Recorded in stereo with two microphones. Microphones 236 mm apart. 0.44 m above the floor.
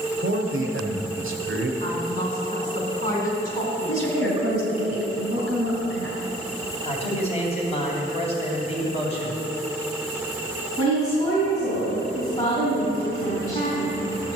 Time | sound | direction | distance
0.2 | a man speaking | 60° right (ahead or behind) | 1.4 m
1.8 | a woman speaking | 35° left (ahead or behind) | 4 m
3.9 | a woman speaking | 65° left (ahead or behind) | 3.5 m
6.8 | a man speaking | 25° left (ahead or behind) | 2.5 m
10.8 | a woman speaking | 30° left (ahead or behind) | 4 m